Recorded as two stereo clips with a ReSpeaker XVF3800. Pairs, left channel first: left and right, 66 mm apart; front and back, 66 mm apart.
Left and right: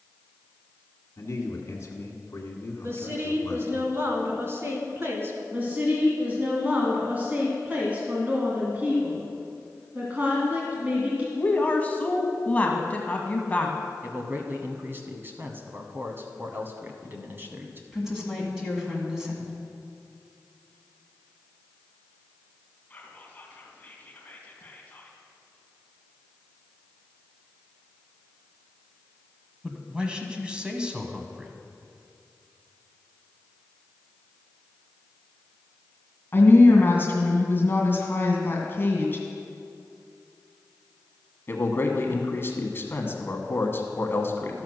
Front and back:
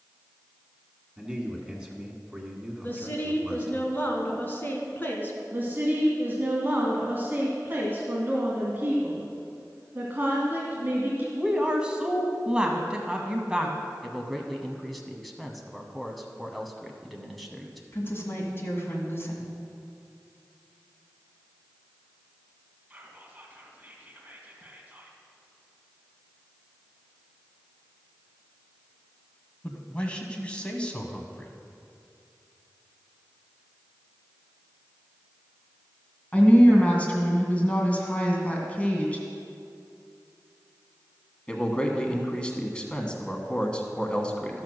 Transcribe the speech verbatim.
The city is no longer a safe place. The city is no longer a safe place for northern people. The conflict may be. We are so glad to have you back. It will greatly increase the expense of our ports or else greatly diminish their utility. Princess, my dear friend, listen. But why should you say so, Humphrey? I knew your master when he was not as high as that cage. It will greatly increase the expense of our ports or else greatly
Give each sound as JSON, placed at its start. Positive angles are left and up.
{"t": 1.2, "sound": "a man speaking", "azimuth_deg": 110, "distance_m": 1.6}
{"t": 2.8, "sound": "a woman speaking", "azimuth_deg": -50, "distance_m": 1.8}
{"t": 5.5, "sound": "a woman speaking", "azimuth_deg": -140, "distance_m": 1.9}
{"t": 11.3, "sound": "a woman speaking", "azimuth_deg": 125, "distance_m": 1.3}
{"t": 14.0, "sound": "a man speaking", "azimuth_deg": -85, "distance_m": 1.2}
{"t": 17.9, "sound": "a woman speaking", "azimuth_deg": -10, "distance_m": 1.9}
{"t": 22.9, "sound": "whispering", "azimuth_deg": 140, "distance_m": 2.0}
{"t": 29.6, "sound": "a man speaking", "azimuth_deg": -40, "distance_m": 1.0}
{"t": 36.3, "sound": "a woman speaking", "azimuth_deg": 55, "distance_m": 2.0}
{"t": 41.5, "sound": "a man speaking", "azimuth_deg": 65, "distance_m": 1.2}